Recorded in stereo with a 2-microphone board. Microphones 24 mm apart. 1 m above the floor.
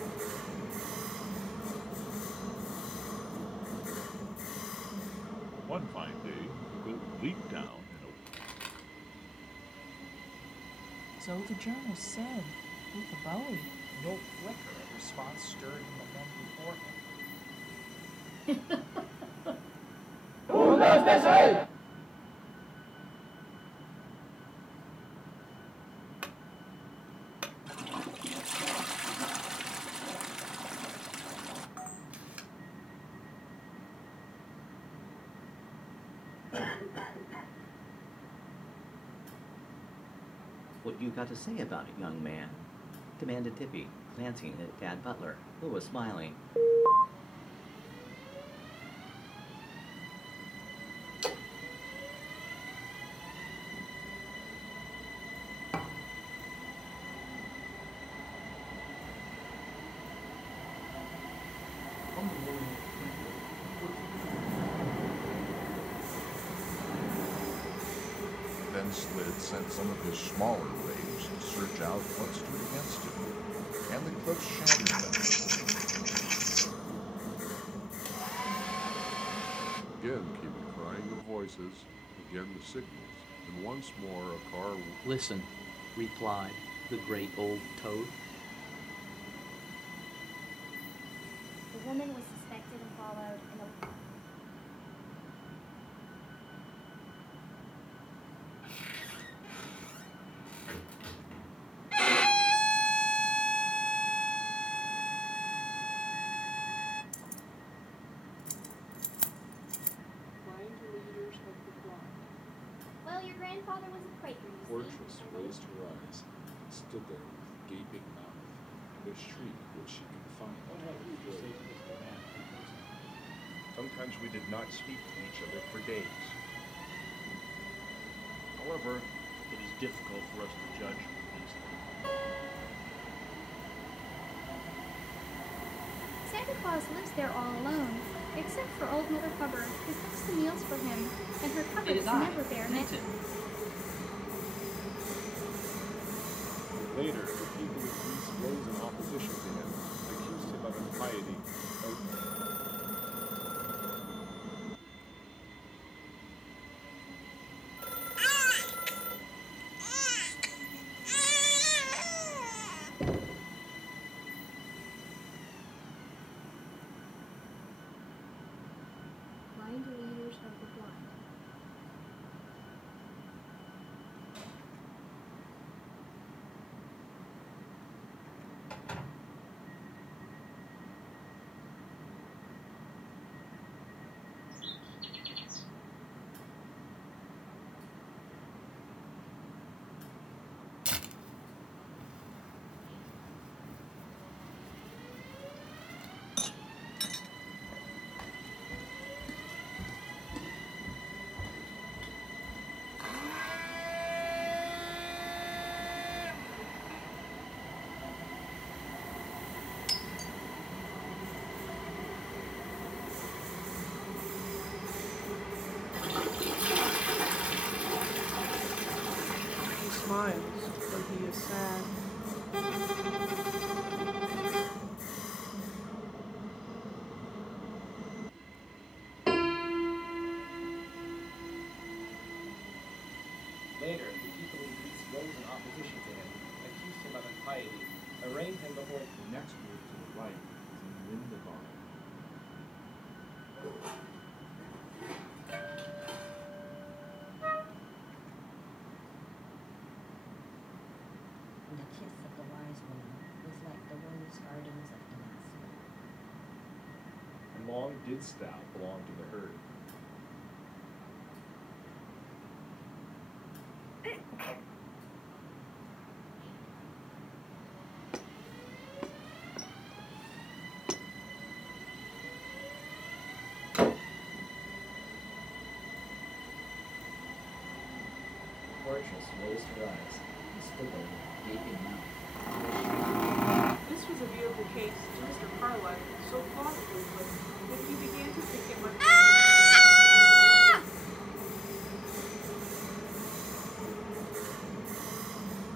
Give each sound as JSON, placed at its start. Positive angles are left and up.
{"t": 5.7, "sound": "a man speaking", "side_deg": -30, "distance_m": 0.7}
{"t": 8.2, "sound": "a pop", "side_deg": 75, "distance_m": 2.5}
{"t": 11.2, "sound": "a woman speaking", "side_deg": -20, "distance_m": 0.7}
{"t": 13.9, "sound": "a man speaking", "side_deg": -35, "distance_m": 1.0}
{"t": 18.5, "sound": "a giggle", "side_deg": -50, "distance_m": 2.0}
{"t": 20.5, "sound": "a shout", "side_deg": -65, "distance_m": 0.6}
{"t": 26.2, "sound": "a clunk", "side_deg": -75, "distance_m": 1.2}
{"t": 27.7, "sound": "a toilet flushing", "side_deg": -20, "distance_m": 0.8}
{"t": 31.8, "sound": "a camera shutter", "side_deg": -80, "distance_m": 2.0}
{"t": 36.5, "sound": "a cough", "side_deg": 70, "distance_m": 2.0}
{"t": 40.8, "sound": "a man speaking", "side_deg": 50, "distance_m": 1.3}
{"t": 46.6, "sound": "an alarm", "side_deg": -35, "distance_m": 0.7}
{"t": 51.2, "sound": "a splash", "side_deg": -50, "distance_m": 2.5}
{"t": 55.7, "sound": "a thud", "side_deg": 35, "distance_m": 1.5}
{"t": 62.1, "sound": "a man speaking", "side_deg": 80, "distance_m": 3.5}
{"t": 64.1, "sound": "a splash", "side_deg": -80, "distance_m": 3.0}
{"t": 68.7, "sound": "a man speaking", "side_deg": -15, "distance_m": 0.9}
{"t": 74.7, "sound": "scissors", "side_deg": 25, "distance_m": 0.7}
{"t": 78.0, "sound": "a hair dryer", "side_deg": 50, "distance_m": 1.5}
{"t": 79.9, "sound": "a man speaking", "side_deg": 0, "distance_m": 0.5}
{"t": 85.0, "sound": "a man speaking", "side_deg": -35, "distance_m": 0.7}
{"t": 91.7, "sound": "a woman speaking", "side_deg": 50, "distance_m": 1.0}
{"t": 93.8, "sound": "a thud", "side_deg": -20, "distance_m": 1.0}
{"t": 98.6, "sound": "a cupboard door", "side_deg": 75, "distance_m": 2.5}
{"t": 101.9, "sound": "a violin", "side_deg": 50, "distance_m": 0.5}
{"t": 107.1, "sound": "keys jangling", "side_deg": 35, "distance_m": 0.8}
{"t": 110.5, "sound": "a woman speaking", "side_deg": 75, "distance_m": 2.0}
{"t": 113.0, "sound": "a woman speaking", "side_deg": 60, "distance_m": 3.0}
{"t": 114.5, "sound": "a man speaking", "side_deg": 35, "distance_m": 1.9}
{"t": 120.7, "sound": "a man speaking", "side_deg": -45, "distance_m": 2.5}
{"t": 123.7, "sound": "a man speaking", "side_deg": 55, "distance_m": 0.9}
{"t": 128.6, "sound": "a man speaking", "side_deg": -45, "distance_m": 1.2}
{"t": 132.0, "sound": "a guitar", "side_deg": 80, "distance_m": 3.0}
{"t": 136.3, "sound": "a woman speaking", "side_deg": 15, "distance_m": 1.7}
{"t": 141.8, "sound": "a man speaking", "side_deg": -75, "distance_m": 2.0}
{"t": 146.9, "sound": "a man speaking", "side_deg": -45, "distance_m": 0.8}
{"t": 152.1, "sound": "a phone ringing", "side_deg": 75, "distance_m": 2.5}
{"t": 158.2, "sound": "a baby crying", "side_deg": 20, "distance_m": 0.5}
{"t": 163.0, "sound": "knocking", "side_deg": -20, "distance_m": 0.5}
{"t": 169.6, "sound": "a woman speaking", "side_deg": -60, "distance_m": 1.6}
{"t": 174.3, "sound": "a gunshot", "side_deg": -50, "distance_m": 3.0}
{"t": 178.7, "sound": "a door slam", "side_deg": 60, "distance_m": 3.5}
{"t": 184.5, "sound": "a bird", "side_deg": -65, "distance_m": 4.0}
{"t": 190.8, "sound": "tearing paper", "side_deg": -45, "distance_m": 0.8}
{"t": 196.4, "sound": "a rattle", "side_deg": 20, "distance_m": 0.6}
{"t": 197.7, "sound": "footsteps", "side_deg": 55, "distance_m": 3.0}
{"t": 203.0, "sound": "a blender", "side_deg": -55, "distance_m": 1.5}
{"t": 209.9, "sound": "breaking glass", "side_deg": 10, "distance_m": 1.5}
{"t": 215.9, "sound": "a toilet flushing", "side_deg": -70, "distance_m": 2.0}
{"t": 219.8, "sound": "a woman speaking", "side_deg": 30, "distance_m": 0.8}
{"t": 222.5, "sound": "a violin", "side_deg": -40, "distance_m": 0.6}
{"t": 229.3, "sound": "a piano", "side_deg": 15, "distance_m": 1.8}
{"t": 233.8, "sound": "a man speaking", "side_deg": -75, "distance_m": 2.5}
{"t": 239.2, "sound": "a man speaking", "side_deg": -5, "distance_m": 1.6}
{"t": 243.6, "sound": "dishes clattering", "side_deg": -70, "distance_m": 2.5}
{"t": 245.5, "sound": "a clink", "side_deg": -80, "distance_m": 2.0}
{"t": 247.4, "sound": "a flute", "side_deg": -80, "distance_m": 1.2}
{"t": 251.7, "sound": "a woman speaking", "side_deg": 30, "distance_m": 2.0}
{"t": 257.5, "sound": "a man speaking", "side_deg": 50, "distance_m": 1.8}
{"t": 264.0, "sound": "a sneeze", "side_deg": 60, "distance_m": 0.9}
{"t": 268.1, "sound": "a squeak", "side_deg": -35, "distance_m": 0.6}
{"t": 273.7, "sound": "a door slam", "side_deg": -90, "distance_m": 3.5}
{"t": 278.7, "sound": "a man speaking", "side_deg": 85, "distance_m": 3.0}
{"t": 282.4, "sound": "a zipper", "side_deg": 70, "distance_m": 3.0}
{"t": 283.9, "sound": "a woman speaking", "side_deg": -85, "distance_m": 3.0}
{"t": 289.0, "sound": "a scream", "side_deg": 20, "distance_m": 0.6}